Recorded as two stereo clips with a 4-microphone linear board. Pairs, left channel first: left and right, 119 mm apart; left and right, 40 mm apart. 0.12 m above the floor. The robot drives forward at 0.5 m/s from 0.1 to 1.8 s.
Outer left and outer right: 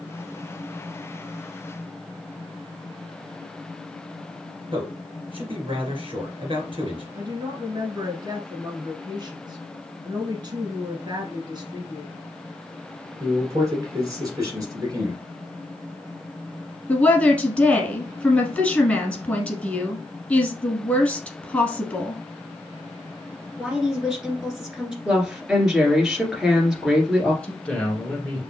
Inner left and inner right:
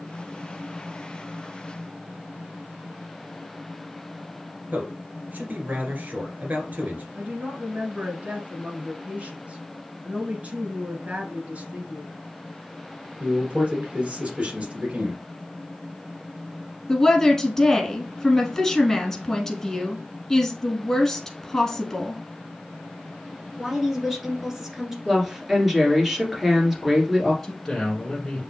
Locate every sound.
4.7 s a man speaking: 50° right (ahead or behind), 2.5 m
7.2 s a woman speaking: 40° right (ahead or behind), 1.8 m
13.2 s a man speaking: 30° right (ahead or behind), 2 m
16.9 s a woman speaking: 15° left (ahead or behind), 1.1 m
23.6 s a woman speaking: 5° right (ahead or behind), 1.6 m
25.1 s a woman speaking: 5° right (ahead or behind), 1.6 m
27.4 s a man speaking: 10° left (ahead or behind), 1.1 m